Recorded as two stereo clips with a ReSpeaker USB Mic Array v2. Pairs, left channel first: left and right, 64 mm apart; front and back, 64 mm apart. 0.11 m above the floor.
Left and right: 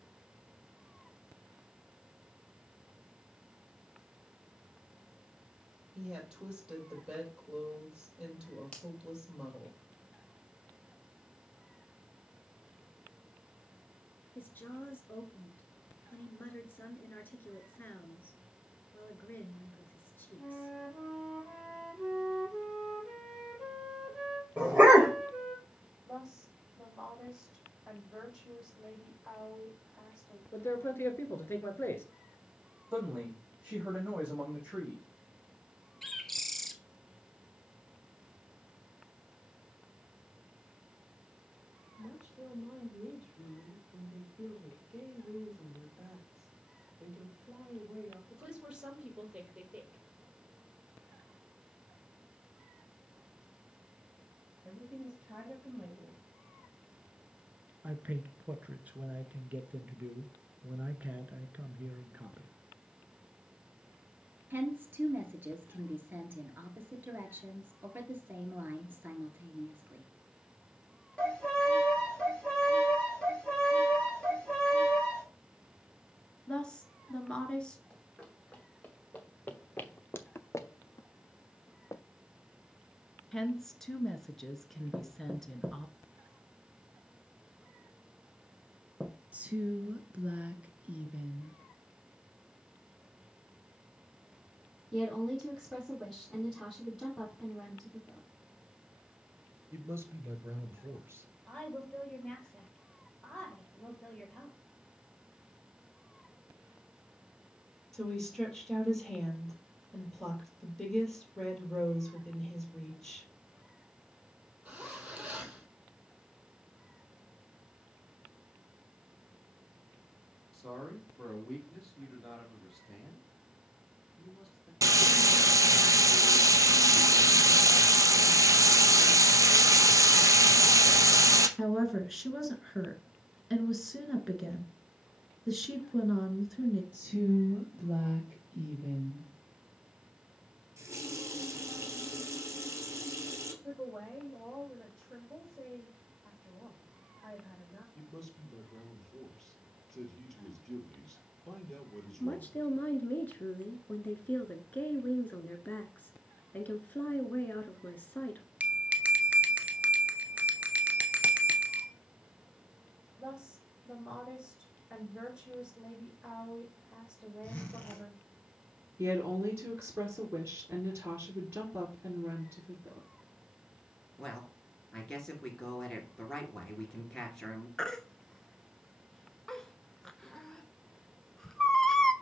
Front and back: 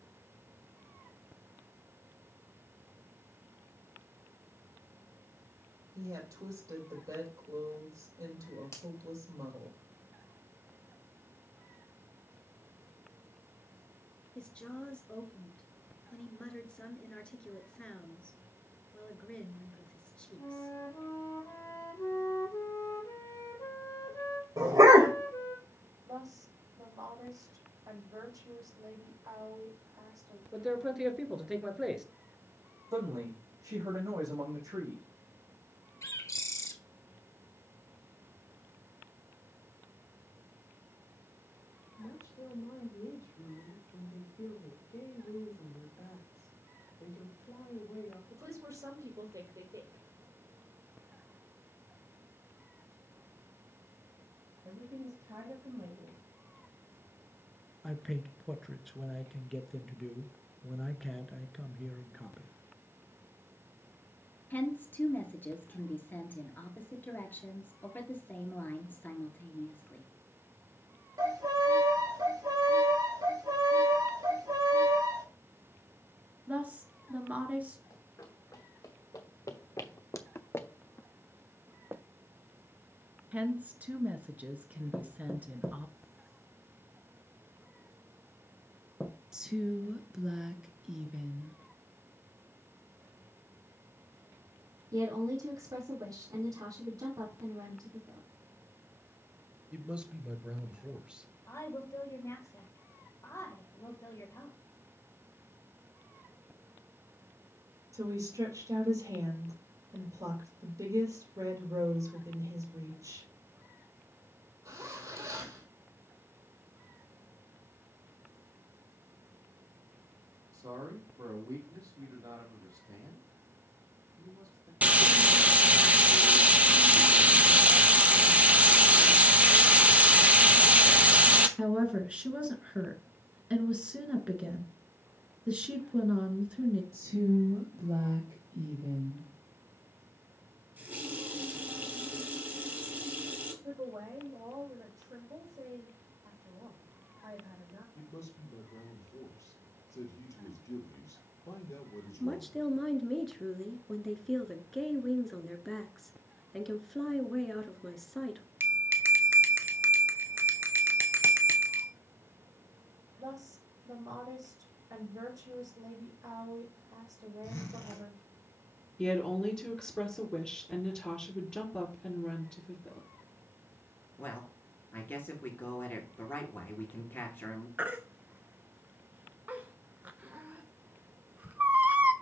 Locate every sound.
6.0 s a woman speaking: 165° right, 3.5 m
8.7 s a finger snap: 20° left, 2.5 m
14.3 s a woman speaking: 60° left, 1.4 m
20.4 s a flute: 10° right, 1.7 m
24.6 s a dog barking: 165° right, 3 m
26.1 s a woman speaking: 170° right, 4.5 m
30.5 s a man speaking: 105° left, 1.3 m
32.9 s a man speaking: 170° right, 4.5 m
36.0 s a bird: 10° left, 1.1 m
42.0 s a woman speaking: 10° right, 3 m
48.3 s a woman speaking: 165° right, 3 m
54.6 s a woman speaking: 155° right, 3 m
57.8 s a man speaking: 85° right, 1.1 m
64.5 s a woman speaking: 45° right, 1.7 m
71.2 s a violin: 165° left, 4.5 m
76.5 s a woman speaking: 150° left, 1.6 m
77.9 s running footsteps: 15° left, 3 m; by 82.0 s 135° left, 0.8 m
83.3 s a woman speaking: 165° left, 1.3 m
84.9 s knocking: 115° right, 0.9 m
89.3 s a woman speaking: 115° right, 1.1 m
94.9 s a woman speaking: straight behind, 3.5 m
99.7 s a man speaking: 115° right, 1.7 m
101.5 s a woman speaking: 15° left, 3 m
107.9 s a woman speaking: 175° left, 3.5 m
114.7 s a zipper: 160° right, 2.5 m
120.5 s a man speaking: straight behind, 3 m
124.8 s frying: 115° right, 0.8 m
131.6 s a woman speaking: 170° right, 1.5 m
136.9 s a woman speaking: 150° right, 2.5 m
140.8 s a running tap: 125° right, 1.8 m
143.6 s a woman speaking: 175° left, 4 m
147.9 s a man speaking: 10° left, 2.5 m
152.2 s a woman speaking: 80° left, 1.2 m
158.6 s a bell: 145° right, 0.6 m
163.2 s a woman speaking: 165° right, 5 m
167.4 s a zipper: 30° left, 2.5 m
169.0 s a woman speaking: 65° right, 1.8 m
174.2 s a man speaking: 15° left, 2 m
177.8 s a baby crying: 160° left, 0.7 m